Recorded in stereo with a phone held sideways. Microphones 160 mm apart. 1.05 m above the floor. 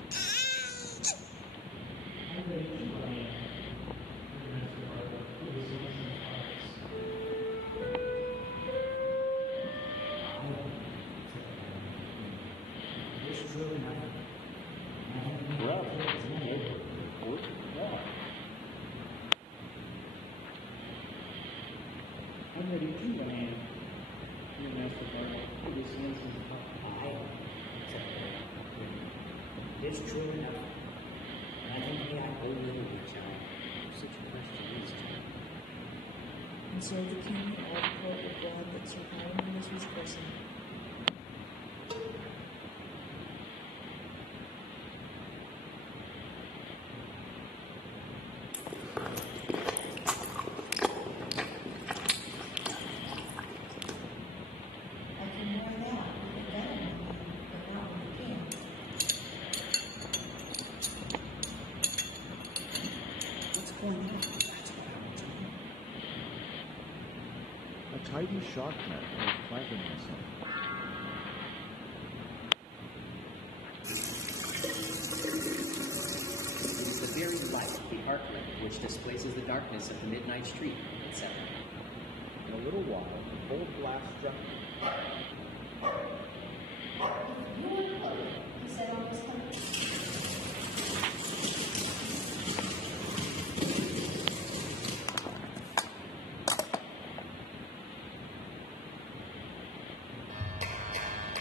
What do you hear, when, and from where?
0.1 s a baby crying: 70° left (ahead or behind), 0.7 m
2.3 s a man speaking: centre (ahead or behind), 9 m
6.9 s a flute: 75° left (ahead or behind), 4 m
10.2 s a man speaking: 25° left (ahead or behind), 9.5 m
15.6 s a man speaking: 45° left (ahead or behind), 2 m
22.6 s a man speaking: 60° left (ahead or behind), 2.5 m
26.8 s a man speaking: 65° left (ahead or behind), 3.5 m
32.4 s a man speaking: 85° left, 2 m
36.7 s a woman speaking: 60° left (ahead or behind), 1.5 m
41.9 s a cowbell: 35° right (ahead or behind), 1.8 m
48.5 s chewing: 5° right (ahead or behind), 2.0 m
55.2 s a woman speaking: 45° left (ahead or behind), 7 m
58.5 s a rattle: 60° right (ahead or behind), 1.6 m
63.5 s a man speaking: 80° right, 2 m
67.9 s a man speaking: centre (ahead or behind), 0.8 m
70.4 s a bell: 30° right (ahead or behind), 2 m
73.8 s a running tap: 20° right (ahead or behind), 1.1 m
76.8 s a man speaking: 60° left (ahead or behind), 2.5 m
82.5 s a man speaking: 50° right (ahead or behind), 1.0 m
84.8 s a dog barking: 40° right (ahead or behind), 4.5 m
87.3 s a woman speaking: 40° right (ahead or behind), 8 m
89.5 s crumpling: 35° right (ahead or behind), 8 m
95.1 s crushing: 20° left (ahead or behind), 0.6 m
100.3 s a clap: 50° right (ahead or behind), 3 m